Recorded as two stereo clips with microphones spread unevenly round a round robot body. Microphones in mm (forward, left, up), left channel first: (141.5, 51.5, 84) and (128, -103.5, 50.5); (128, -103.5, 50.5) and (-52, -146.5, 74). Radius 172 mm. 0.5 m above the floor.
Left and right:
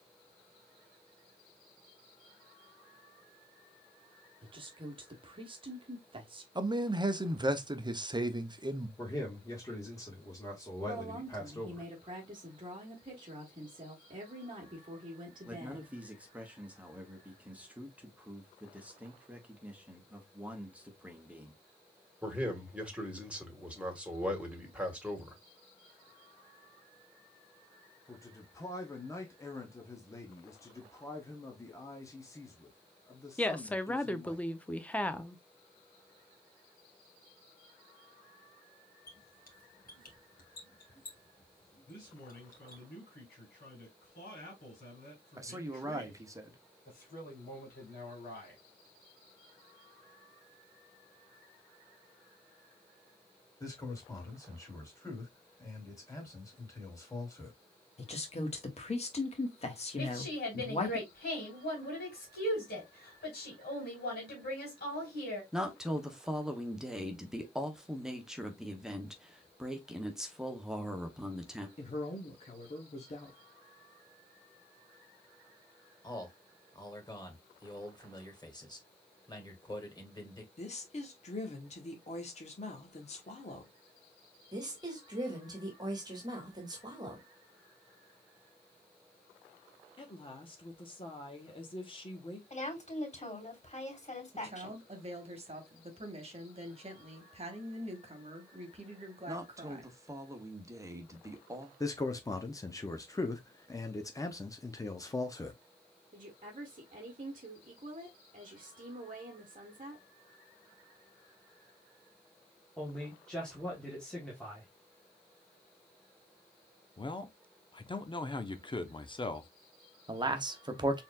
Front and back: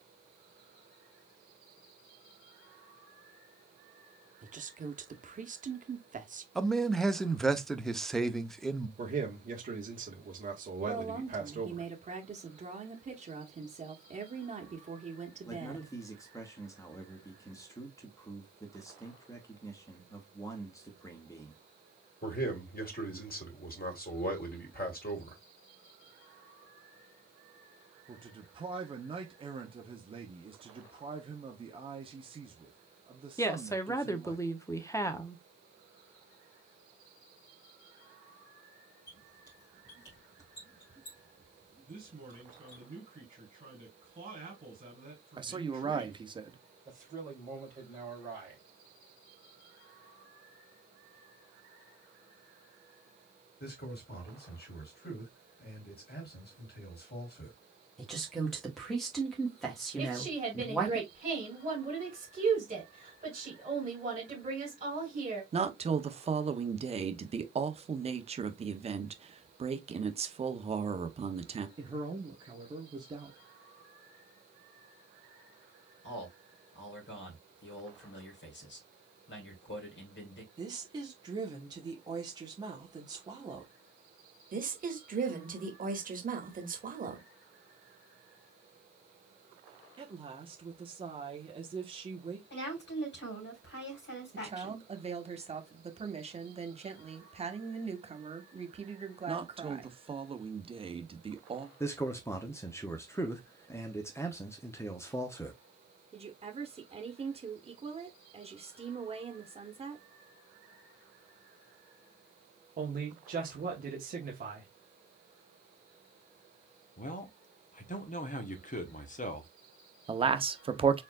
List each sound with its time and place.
4.4 s a woman speaking: 125° right, 1.0 m
6.5 s a man speaking: 65° right, 0.8 m
9.0 s a man speaking: 160° left, 1.4 m
10.9 s a woman speaking: 125° right, 1.2 m
15.4 s a man speaking: 40° right, 1.3 m
22.2 s a man speaking: 15° right, 1.9 m
28.1 s a man speaking: 155° left, 0.8 m
33.4 s a woman speaking: 15° right, 0.8 m
39.1 s a squeak: 65° left, 2 m
41.9 s a man speaking: 125° left, 3 m
45.4 s a man speaking: 110° right, 1.0 m
46.9 s a man speaking: 115° left, 3 m
53.6 s a man speaking: 10° left, 2.5 m
58.0 s a woman speaking: 85° left, 1.3 m
60.0 s a woman speaking: 125° left, 3 m
65.5 s a woman speaking: 150° right, 0.8 m
71.8 s a man speaking: 125° left, 0.8 m
76.0 s a man speaking: 20° left, 2 m
80.6 s a woman speaking: 125° left, 1.1 m
84.5 s a woman speaking: 135° right, 1.5 m
90.0 s a woman speaking: 140° left, 1.1 m
92.5 s a woman speaking: 35° left, 3 m
94.3 s a woman speaking: 110° right, 1.4 m
99.3 s a woman speaking: 115° right, 0.9 m
101.8 s a man speaking: 15° left, 0.7 m
106.1 s a woman speaking: 110° right, 1.1 m
112.8 s a man speaking: straight behind, 1.1 m
117.0 s a man speaking: 20° left, 0.9 m
120.1 s a man speaking: 105° right, 0.8 m